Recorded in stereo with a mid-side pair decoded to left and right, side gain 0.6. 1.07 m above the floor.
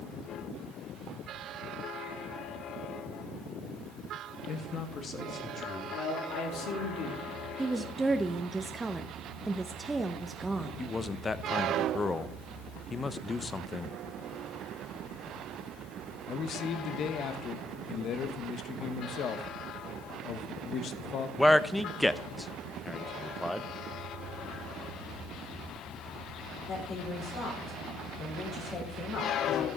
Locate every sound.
4.5 s a man speaking: 50° left, 1.4 m; by 5.8 s 40° left, 2 m
5.9 s a man speaking: 70° left, 2.5 m
7.6 s a woman speaking: 15° right, 0.6 m
10.8 s a man speaking: 25° left, 0.6 m
16.3 s a man speaking: 50° left, 0.9 m
21.4 s a man speaking: 5° left, 0.5 m
26.7 s a woman speaking: 55° left, 4 m